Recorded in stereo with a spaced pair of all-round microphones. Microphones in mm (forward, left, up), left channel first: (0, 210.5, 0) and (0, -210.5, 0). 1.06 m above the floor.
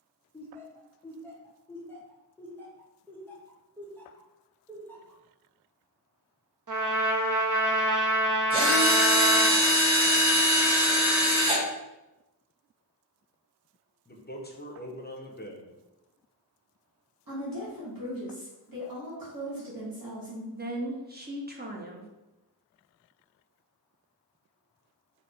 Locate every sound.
0.3 s laughter: 5° left (ahead or behind), 0.9 m
6.7 s a trumpet: 50° right (ahead or behind), 0.5 m
8.5 s a drill: 10° right (ahead or behind), 1.7 m
14.1 s a man speaking: 25° left (ahead or behind), 0.6 m
17.3 s a woman speaking: 55° right (ahead or behind), 1.3 m
20.5 s a woman speaking: 25° right (ahead or behind), 0.6 m